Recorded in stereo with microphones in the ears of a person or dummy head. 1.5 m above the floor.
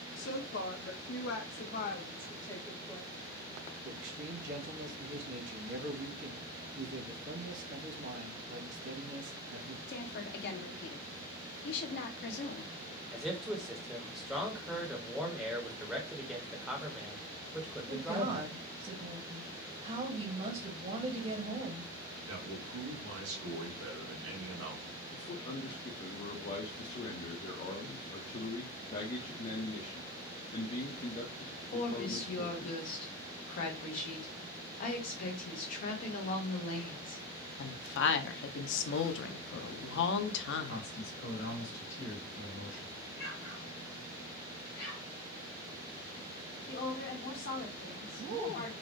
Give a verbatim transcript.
So far, but few acts of violence have taken place. The extreme gentleness of his nature never weakened either the firmness of his mind or the steadiness of his... Stanford again repeated, "He should not presume." As if to assist him, a strong current of warm air was directed against the copper man, which quickly dried up. Said Morton, "How he must have wanted to get home." "That will prove my story better than any amount." The foot underskippers were obliged to surrender their arms, artillery, baggage, and ammunition, and being conducted... "Poor Monsieur Auguste," cried Brigitte. "I expect he is tramping along the lanes." And the fire had been smoldering for a long time. Constance colored almost to tears with emotion. The older and more solid things, more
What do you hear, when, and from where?
0.2 s a woman speaking: 75° left (ahead or behind), 1.2 m; by 3.1 s centre (ahead or behind), 1.0 m
3.8 s a man speaking: 75° right (ahead or behind), 1.3 m
9.9 s a woman speaking: 65° left (ahead or behind), 0.8 m
13.1 s a man speaking: centre (ahead or behind), 0.9 m
17.9 s a woman speaking: 35° right (ahead or behind), 1.2 m
22.3 s a man speaking: 80° right, 1.2 m
25.1 s a man speaking: 35° left (ahead or behind), 0.7 m
31.7 s a woman speaking: 55° left (ahead or behind), 1.2 m
37.6 s a woman speaking: 75° left (ahead or behind), 0.6 m
40.6 s a man speaking: 70° left (ahead or behind), 1.8 m
43.2 s an explosion: 65° left (ahead or behind), 1.4 m
46.7 s a woman speaking: 75° left (ahead or behind), 1.4 m